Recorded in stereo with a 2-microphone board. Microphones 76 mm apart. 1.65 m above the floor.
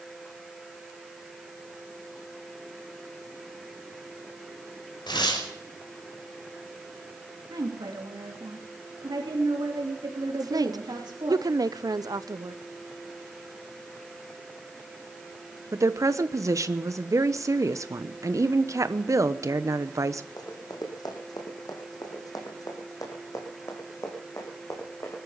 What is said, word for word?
I'm quite aware of that, but I didn't know whether you could lead a day without sport. You can make friends afterward. But their present position was a very serious one, and even Captain Bill dared not advise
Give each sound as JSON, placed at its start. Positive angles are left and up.
{"t": 5.1, "sound": "tearing paper", "side_deg": 80, "distance_m": 4.5}
{"t": 7.5, "sound": "a woman speaking", "side_deg": -65, "distance_m": 2.5}
{"t": 10.3, "sound": "a woman speaking", "side_deg": -55, "distance_m": 0.6}
{"t": 15.7, "sound": "a woman speaking", "side_deg": -45, "distance_m": 1.0}
{"t": 20.4, "sound": "running footsteps", "side_deg": 60, "distance_m": 3.5}